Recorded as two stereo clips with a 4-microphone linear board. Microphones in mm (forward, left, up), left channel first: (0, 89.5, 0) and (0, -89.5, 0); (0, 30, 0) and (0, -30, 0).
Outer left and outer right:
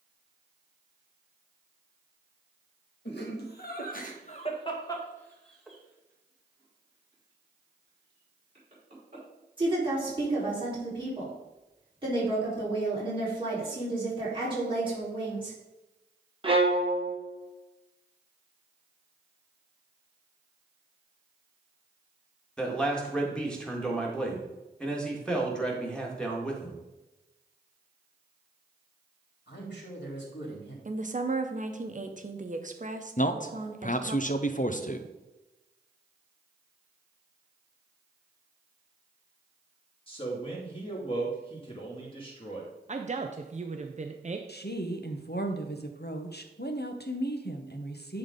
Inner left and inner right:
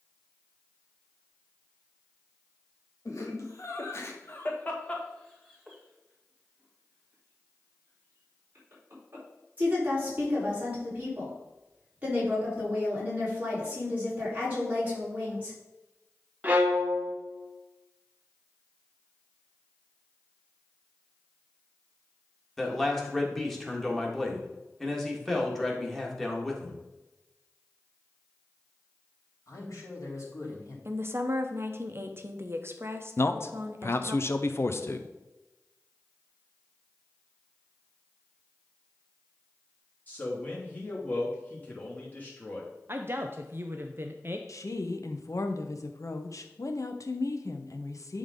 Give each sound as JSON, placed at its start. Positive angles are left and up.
{"t": 3.0, "sound": "laughter", "side_deg": 70, "distance_m": 2.5}
{"t": 9.6, "sound": "a woman speaking", "side_deg": -30, "distance_m": 4.0}
{"t": 16.4, "sound": "a violin", "side_deg": -30, "distance_m": 1.4}
{"t": 22.6, "sound": "a man speaking", "side_deg": 5, "distance_m": 1.7}
{"t": 29.5, "sound": "a man speaking", "side_deg": 70, "distance_m": 3.5}
{"t": 30.9, "sound": "a woman speaking", "side_deg": -45, "distance_m": 0.8}
{"t": 33.2, "sound": "a man speaking", "side_deg": 45, "distance_m": 0.6}
{"t": 40.1, "sound": "a man speaking", "side_deg": 30, "distance_m": 2.5}
{"t": 42.9, "sound": "a woman speaking", "side_deg": -40, "distance_m": 0.5}
{"t": 44.5, "sound": "a woman speaking", "side_deg": 65, "distance_m": 0.9}